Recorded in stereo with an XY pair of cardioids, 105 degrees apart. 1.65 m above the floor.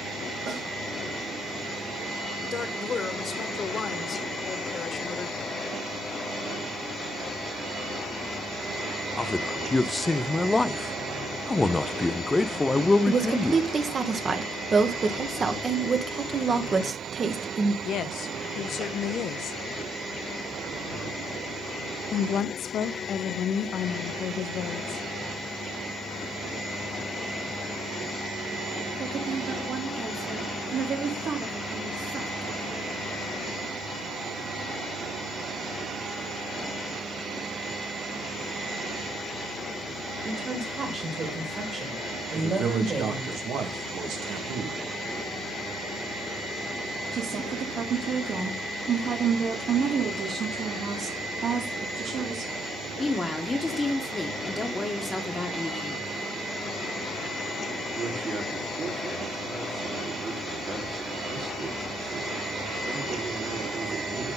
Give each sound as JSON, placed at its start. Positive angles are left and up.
{"t": 0.5, "sound": "a snare drum", "azimuth_deg": -70, "distance_m": 3.0}
{"t": 2.4, "sound": "a woman speaking", "azimuth_deg": 45, "distance_m": 1.4}
{"t": 9.2, "sound": "a man speaking", "azimuth_deg": 20, "distance_m": 0.6}
{"t": 13.1, "sound": "a woman speaking", "azimuth_deg": -35, "distance_m": 1.3}
{"t": 17.8, "sound": "a woman speaking", "azimuth_deg": 60, "distance_m": 0.7}
{"t": 22.1, "sound": "a woman speaking", "azimuth_deg": 65, "distance_m": 0.9}
{"t": 29.0, "sound": "a woman speaking", "azimuth_deg": -60, "distance_m": 3.0}
{"t": 40.2, "sound": "a woman speaking", "azimuth_deg": -40, "distance_m": 3.5}
{"t": 42.4, "sound": "a man speaking", "azimuth_deg": -65, "distance_m": 1.8}
{"t": 47.1, "sound": "a woman speaking", "azimuth_deg": -55, "distance_m": 3.0}
{"t": 53.0, "sound": "a woman speaking", "azimuth_deg": 25, "distance_m": 1.2}
{"t": 57.9, "sound": "a man speaking", "azimuth_deg": -35, "distance_m": 4.0}